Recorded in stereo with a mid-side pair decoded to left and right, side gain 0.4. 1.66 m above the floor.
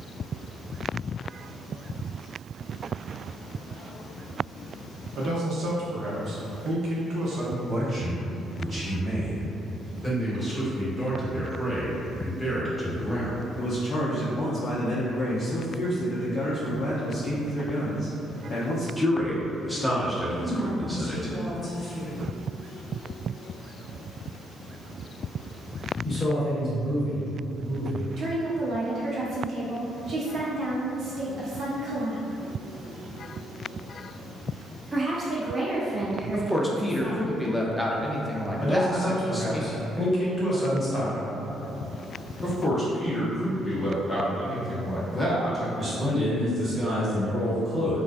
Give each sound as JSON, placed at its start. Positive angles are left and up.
{"t": 5.2, "sound": "a man speaking", "azimuth_deg": -65, "distance_m": 0.8}
{"t": 7.7, "sound": "a man speaking", "azimuth_deg": -40, "distance_m": 1.2}
{"t": 10.0, "sound": "a man speaking", "azimuth_deg": 0, "distance_m": 1.1}
{"t": 13.6, "sound": "a man speaking", "azimuth_deg": 55, "distance_m": 0.5}
{"t": 19.0, "sound": "a man speaking", "azimuth_deg": 10, "distance_m": 0.8}
{"t": 20.3, "sound": "a woman speaking", "azimuth_deg": 35, "distance_m": 1.1}
{"t": 26.0, "sound": "a man speaking", "azimuth_deg": 40, "distance_m": 1.5}
{"t": 28.2, "sound": "a woman speaking", "azimuth_deg": -65, "distance_m": 0.5}
{"t": 34.9, "sound": "a woman speaking", "azimuth_deg": -25, "distance_m": 0.7}
{"t": 36.3, "sound": "a man speaking", "azimuth_deg": 0, "distance_m": 0.5}
{"t": 38.6, "sound": "a man speaking", "azimuth_deg": 15, "distance_m": 1.2}
{"t": 42.4, "sound": "a man speaking", "azimuth_deg": 5, "distance_m": 1.2}
{"t": 45.8, "sound": "a man speaking", "azimuth_deg": -50, "distance_m": 1.5}